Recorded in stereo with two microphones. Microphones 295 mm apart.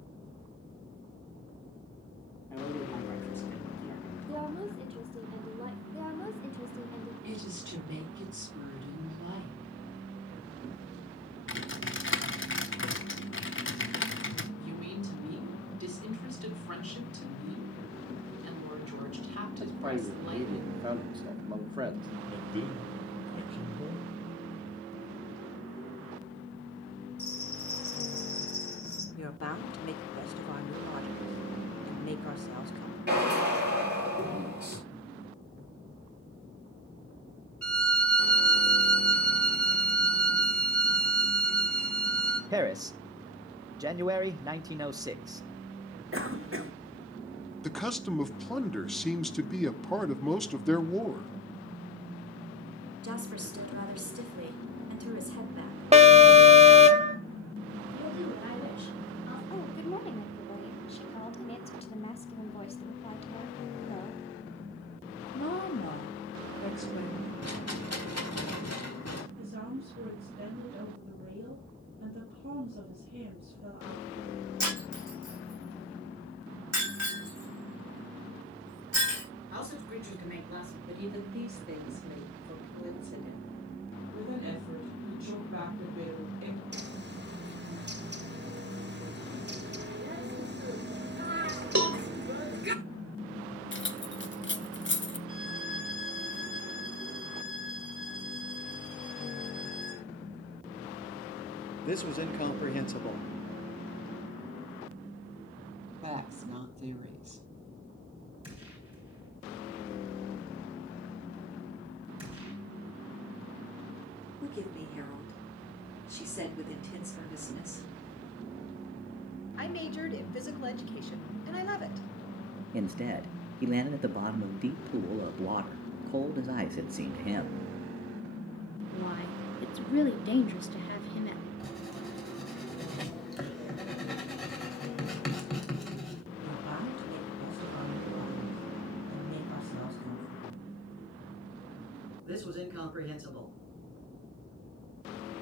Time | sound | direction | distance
2.5 | a man speaking | 10° left (ahead or behind) | 5 m
4.3 | a woman speaking | 20° right (ahead or behind) | 1.4 m
5.9 | a woman speaking | 10° left (ahead or behind) | 2 m
7.2 | a woman speaking | 45° right (ahead or behind) | 10 m
11.5 | typing on a keyboard | 45° left (ahead or behind) | 0.8 m
14.6 | a woman speaking | 55° right (ahead or behind) | 4.5 m
19.6 | a man speaking | 15° right (ahead or behind) | 1.3 m
22.3 | a man speaking | 20° right (ahead or behind) | 1.6 m
27.2 | a bell | 55° left (ahead or behind) | 5.5 m
29.2 | a woman speaking | 60° left (ahead or behind) | 1.4 m
33.1 | a drill | 35° right (ahead or behind) | 6 m
37.6 | a violin | 55° right (ahead or behind) | 1.3 m
42.5 | a man speaking | 15° right (ahead or behind) | 0.7 m
46.1 | a cough | 50° right (ahead or behind) | 1.7 m
47.6 | a man speaking | centre (ahead or behind) | 0.8 m
53.0 | a woman speaking | 55° right (ahead or behind) | 1.8 m
55.9 | an alarm | 20° right (ahead or behind) | 0.8 m
57.8 | a woman speaking | 40° right (ahead or behind) | 8.5 m
59.5 | a woman speaking | 20° left (ahead or behind) | 1.7 m
65.3 | a woman speaking | 45° left (ahead or behind) | 1.3 m
67.4 | a rattle | 60° left (ahead or behind) | 2.0 m
69.4 | a woman speaking | 35° right (ahead or behind) | 8.5 m
74.6 | breaking glass | 60° right (ahead or behind) | 9 m
79.5 | a man speaking | 35° right (ahead or behind) | 10 m
80.9 | a woman speaking | 35° right (ahead or behind) | 9 m
84.1 | a woman speaking | 50° right (ahead or behind) | 4 m
86.7 | a bird | 40° right (ahead or behind) | 1.1 m
91.8 | a cowbell | 80° right | 1.4 m
93.7 | keys jangling | 40° left (ahead or behind) | 0.7 m
95.3 | a violin | 15° right (ahead or behind) | 3 m
101.8 | a man speaking | 30° left (ahead or behind) | 0.8 m
106.0 | a woman speaking | 20° right (ahead or behind) | 1.4 m
108.4 | a gunshot | 20° right (ahead or behind) | 6 m
114.4 | a woman speaking | 5° left (ahead or behind) | 5 m
119.6 | a woman speaking | 45° left (ahead or behind) | 1.8 m
122.7 | a man speaking | 30° right (ahead or behind) | 0.8 m
128.9 | a woman speaking | 40° left (ahead or behind) | 0.8 m
131.6 | writing | centre (ahead or behind) | 3.5 m
136.4 | a woman speaking | 70° right (ahead or behind) | 8.5 m
142.2 | a man speaking | 65° right (ahead or behind) | 7.5 m